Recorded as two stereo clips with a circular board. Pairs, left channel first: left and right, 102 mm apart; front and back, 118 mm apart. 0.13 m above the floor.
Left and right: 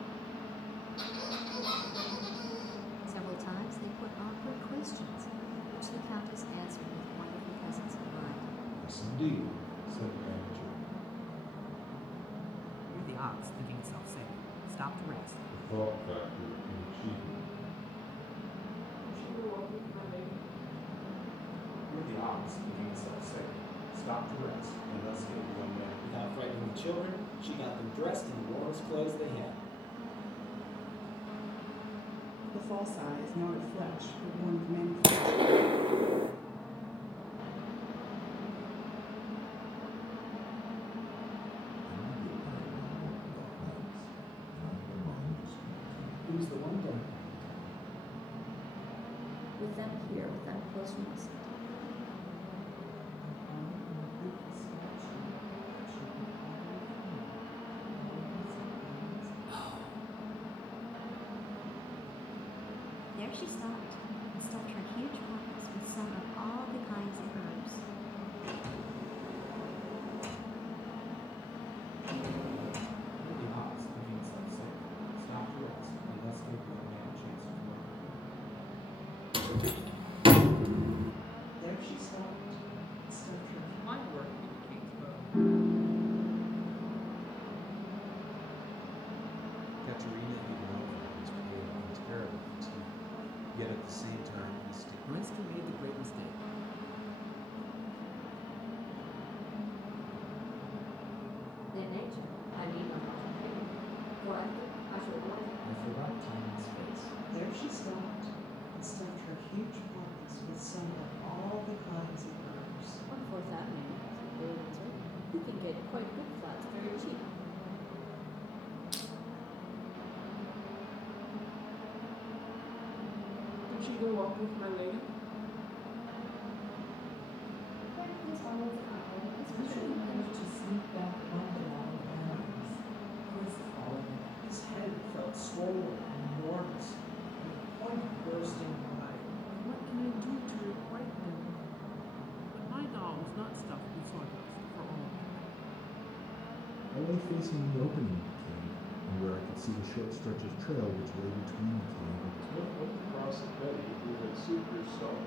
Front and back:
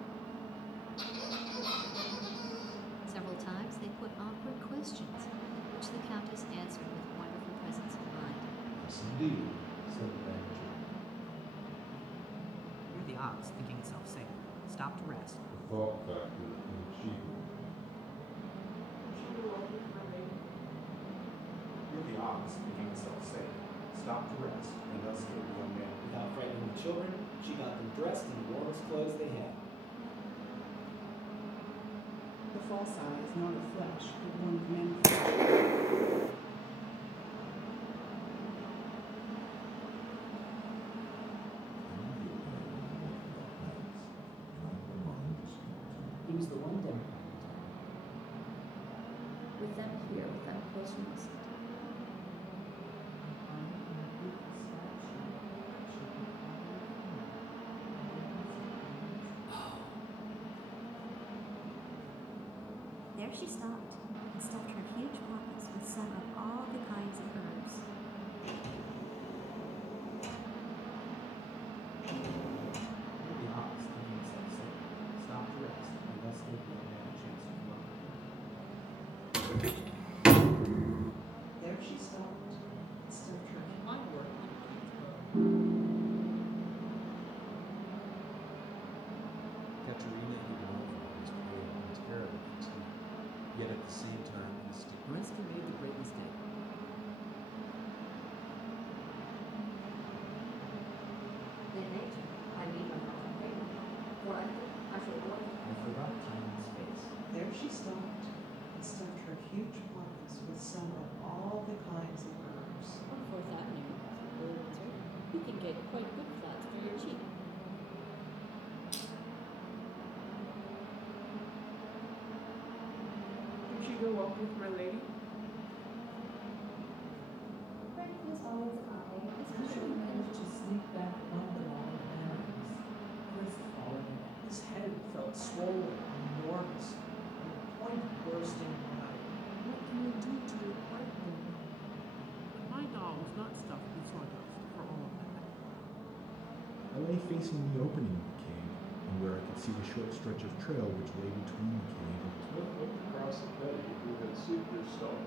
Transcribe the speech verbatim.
Several times they put awkward questions, which the Countess answered with wonderful presence of mind. Yes, indeed, said the manager. Here the ox, thinking itself safe, stopped to rest. The thought factor in achievement. Here the ox, thinking itself safe, stopped to rest, and thus gave the young man. Without frightening the children, she got them dressed in the warmest clothes they had. The false eye is not of flesh, but one of many flesh. Who's the one done? With them here, without closeness. There she stopped and stuffed her huge pockets with some of all the kinds of herbs. The ox, thinking himself safe, stopped to rest, and thus gave the young man a chance to come up. There she stopped and stuffed her fine work with the king's bow. Katerina Ivanovna was pale and terrible too. Yet at the same time, mystic. Kerensky made the great mistake. In nature, I need my complicated. For I think I shall avoid it. I forgot time and space. There she stopped and stuffed her huge pockets with some of all the kinds of herbs. On Fourth Avenue, you can get quite good flats very cheap. Go walk with my lady? Frankly, as always, I should manage to sneak back under my hands. Chris followed him. His head felt swollen and enormous, and the point bursting wide. What can you do to requite him? But my doll was not stuffed with sawdust for all of that. Only facing the opening of the cave, and where I could see a short stretch of trail which lay between the cave and the looked across at Betty, who had seized her stone.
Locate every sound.
1.0 s a squeak: 50° left, 4.5 m
3.1 s a woman speaking: 80° left, 1.3 m
8.7 s a man speaking: 100° left, 5 m
12.9 s a man speaking: 75° right, 1.1 m
15.5 s a man speaking: 85° left, 3.5 m
19.0 s a woman speaking: 85° left, 7 m
21.9 s a man speaking: 85° left, 7.5 m
26.0 s a man speaking: 105° left, 4.5 m
32.5 s a woman speaking: 30° right, 3.5 m
35.0 s a gunshot: 120° right, 0.9 m
41.8 s a man speaking: 50° left, 9.5 m
46.3 s a man speaking: 55° left, 5 m
49.6 s a woman speaking: 130° right, 2.5 m
53.2 s a woman speaking: 80° left, 10 m
59.5 s whispering: 50° right, 4.5 m
63.2 s a woman speaking: 140° left, 1.3 m
68.4 s a sliding door: 25° right, 3 m
73.2 s a man speaking: 100° left, 7 m
79.3 s a door slam: 100° right, 1.9 m
81.6 s a woman speaking: 50° left, 8 m
83.8 s a woman speaking: 20° left, 2 m
85.3 s a piano: straight behind, 1.3 m
89.8 s a man speaking: 135° right, 2 m
95.1 s a man speaking: 50° right, 1.2 m
101.7 s a woman speaking: 55° left, 8.5 m
105.6 s a man speaking: 80° left, 9 m
107.3 s a woman speaking: 85° left, 7 m
113.1 s a woman speaking: 145° right, 3 m
118.9 s crushing: straight ahead, 2 m
123.7 s a woman speaking: 110° right, 1.9 m
128.0 s a woman speaking: 110° left, 3 m
129.5 s a woman speaking: 55° left, 6 m
134.4 s a woman speaking: 85° left, 5.5 m
139.7 s a woman speaking: 155° left, 1.5 m
142.5 s a woman speaking: 130° right, 1.2 m
146.9 s a man speaking: 95° left, 1.7 m
152.4 s a man speaking: 50° left, 7 m